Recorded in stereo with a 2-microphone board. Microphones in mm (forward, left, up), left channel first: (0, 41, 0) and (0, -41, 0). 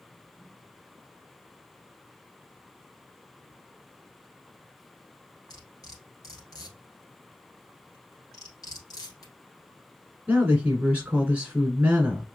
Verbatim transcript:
Now the Hebrews call this food manna.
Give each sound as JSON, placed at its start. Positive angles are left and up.
{"t": 5.5, "sound": "cutlery clinking", "side_deg": 50, "distance_m": 1.6}
{"t": 10.3, "sound": "a woman speaking", "side_deg": -20, "distance_m": 1.6}